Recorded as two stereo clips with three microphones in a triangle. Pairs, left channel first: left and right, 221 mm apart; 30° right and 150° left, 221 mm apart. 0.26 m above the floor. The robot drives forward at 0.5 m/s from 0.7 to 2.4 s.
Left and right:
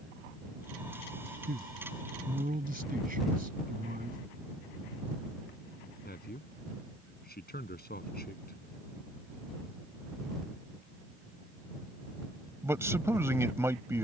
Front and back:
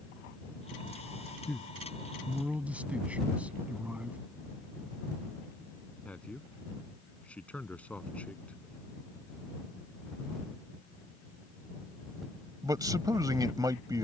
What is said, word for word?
Two moral distinctions derive. Have you? She turned her soft-cheeked. But supposing it might be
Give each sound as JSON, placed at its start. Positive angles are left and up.
{"t": 1.5, "sound": "a man speaking", "azimuth_deg": -110}
{"t": 6.0, "sound": "a man speaking", "azimuth_deg": 55}
{"t": 12.6, "sound": "a man speaking", "azimuth_deg": -155}